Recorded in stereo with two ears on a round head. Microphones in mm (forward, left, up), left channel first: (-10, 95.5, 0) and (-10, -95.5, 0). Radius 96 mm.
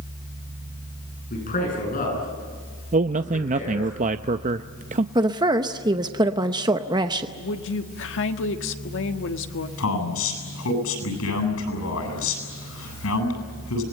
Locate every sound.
1.3 s a man speaking: 40° left (ahead or behind), 8 m; by 3.9 s 35° left (ahead or behind), 11 m
2.9 s a man speaking: 35° right (ahead or behind), 0.5 m
5.2 s a woman speaking: 20° right (ahead or behind), 0.8 m
7.4 s a woman speaking: 60° left (ahead or behind), 1.5 m
9.8 s a man speaking: 70° left (ahead or behind), 9 m